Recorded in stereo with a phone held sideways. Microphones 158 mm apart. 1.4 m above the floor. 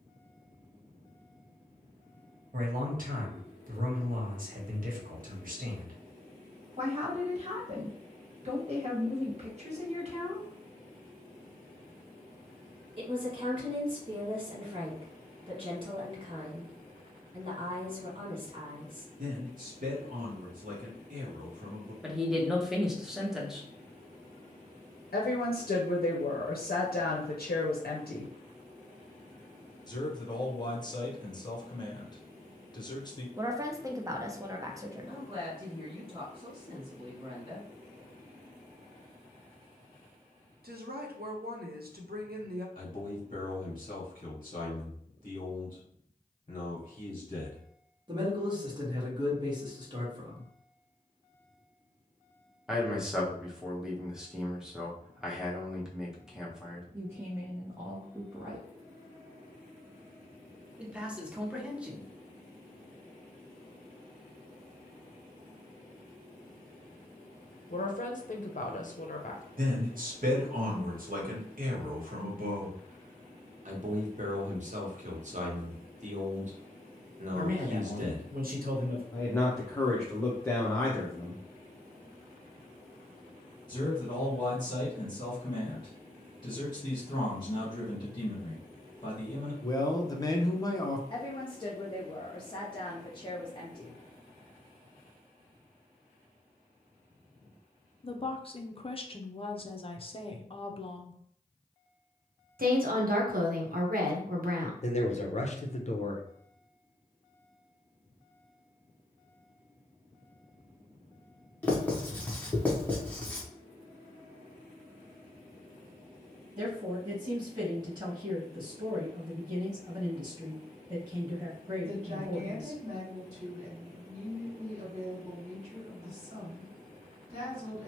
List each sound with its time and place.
2.5 s a man speaking: 60° right (ahead or behind), 1.0 m
6.8 s a woman speaking: 45° right (ahead or behind), 1.3 m
13.0 s a woman speaking: 35° right (ahead or behind), 1.7 m
19.2 s a man speaking: 60° right (ahead or behind), 0.7 m
22.0 s a woman speaking: 5° right (ahead or behind), 0.8 m
25.1 s a woman speaking: 70° left (ahead or behind), 0.6 m
29.9 s a man speaking: 25° left (ahead or behind), 0.8 m
33.4 s a woman speaking: 20° right (ahead or behind), 0.6 m
35.1 s a woman speaking: 35° right (ahead or behind), 1.8 m
40.6 s a woman speaking: 80° right, 0.7 m
42.8 s a man speaking: 40° left (ahead or behind), 0.9 m
48.1 s a man speaking: 30° right (ahead or behind), 1.2 m
52.7 s a man speaking: 5° right (ahead or behind), 0.9 m
56.9 s a woman speaking: 15° right (ahead or behind), 0.6 m
60.8 s a man speaking: 5° right (ahead or behind), 0.7 m
67.7 s a woman speaking: 55° left (ahead or behind), 0.6 m
69.6 s a man speaking: 65° right (ahead or behind), 1.0 m
73.7 s a man speaking: 50° right (ahead or behind), 0.8 m
77.3 s a man speaking: 65° right (ahead or behind), 0.9 m
79.1 s a man speaking: 15° left (ahead or behind), 0.5 m
83.7 s a man speaking: 30° left (ahead or behind), 1.2 m
89.6 s a man speaking: 25° left (ahead or behind), 0.6 m
91.1 s a woman speaking: 30° left (ahead or behind), 0.5 m
98.0 s a woman speaking: 35° left (ahead or behind), 0.5 m
102.6 s a woman speaking: 65° right (ahead or behind), 0.8 m
104.8 s a man speaking: 45° left (ahead or behind), 0.5 m
111.6 s writing: 10° left (ahead or behind), 0.7 m
116.6 s a woman speaking: 25° right (ahead or behind), 1.8 m
121.8 s a woman speaking: 35° right (ahead or behind), 1.6 m